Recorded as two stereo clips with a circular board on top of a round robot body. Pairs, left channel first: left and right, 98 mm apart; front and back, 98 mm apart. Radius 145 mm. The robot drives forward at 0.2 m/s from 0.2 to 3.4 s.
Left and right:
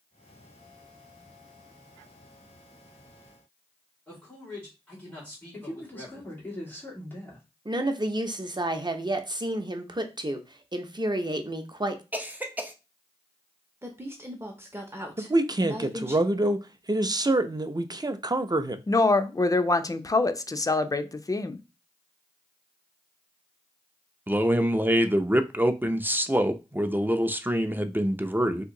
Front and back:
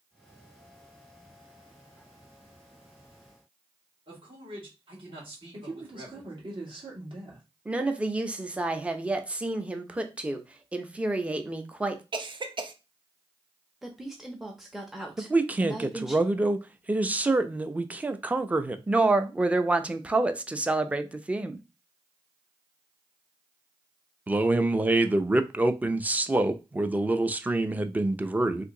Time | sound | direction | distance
4.1 | a man speaking | 160° left | 2 m
5.5 | a woman speaking | 155° left | 1.9 m
7.7 | a woman speaking | 105° right | 0.7 m
12.1 | a cough | 160° right | 0.8 m
13.8 | a woman speaking | 100° right | 0.8 m
15.2 | a man speaking | 110° right | 0.5 m
18.9 | a woman speaking | 110° left | 0.5 m
24.3 | a man speaking | 130° right | 0.5 m